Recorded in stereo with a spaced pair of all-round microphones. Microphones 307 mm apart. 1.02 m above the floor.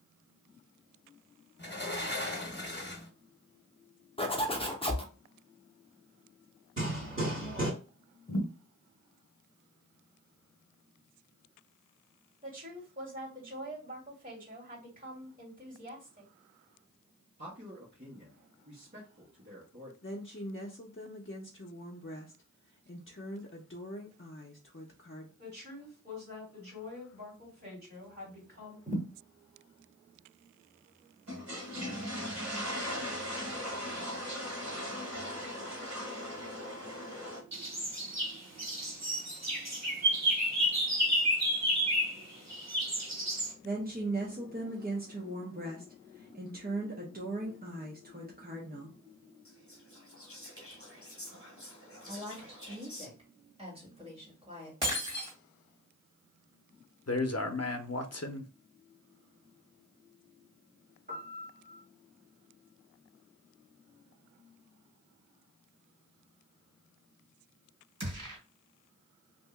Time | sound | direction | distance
1.6 | a sliding door | 35° left (ahead or behind) | 0.7 m
4.2 | a zipper | 15° left (ahead or behind) | 0.7 m
6.8 | hammering | 40° right (ahead or behind) | 2.0 m
8.3 | a thud | 20° left (ahead or behind) | 1.8 m
12.4 | a woman speaking | 25° right (ahead or behind) | 2 m
17.4 | a man speaking | 35° right (ahead or behind) | 1.3 m
20.0 | a woman speaking | 40° left (ahead or behind) | 0.5 m
25.4 | a woman speaking | 30° right (ahead or behind) | 2 m
28.9 | a thud | 25° right (ahead or behind) | 0.7 m
31.3 | a toilet flushing | 55° right (ahead or behind) | 1.3 m
37.5 | a bird | 55° right (ahead or behind) | 1.0 m
43.6 | a woman speaking | 30° right (ahead or behind) | 0.7 m
49.5 | whispering | 45° left (ahead or behind) | 0.9 m
52.1 | a woman speaking | 15° right (ahead or behind) | 2 m
54.8 | breaking glass | 15° right (ahead or behind) | 2 m
57.1 | a man speaking | 50° left (ahead or behind) | 0.6 m
61.1 | a piano | 30° right (ahead or behind) | 1.5 m
68.0 | a gunshot | 55° right (ahead or behind) | 1.1 m